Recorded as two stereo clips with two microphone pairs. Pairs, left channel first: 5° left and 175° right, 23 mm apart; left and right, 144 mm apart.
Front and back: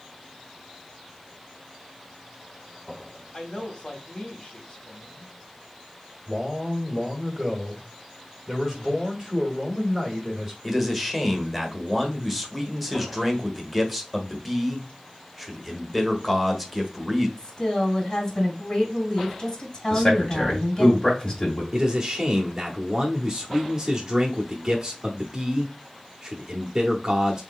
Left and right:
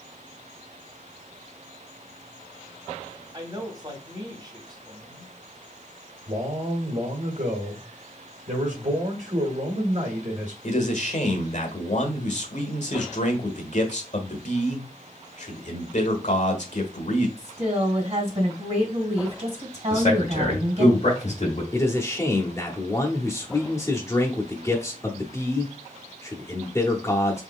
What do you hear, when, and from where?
3.3 s a man speaking: 35° right, 2 m
6.3 s a man speaking: 85° right, 1.6 m
10.6 s a man speaking: 95° left, 1.4 m
17.4 s a woman speaking: 45° right, 2.5 m
19.9 s a man speaking: 60° left, 1.8 m
21.7 s a man speaking: 140° left, 0.8 m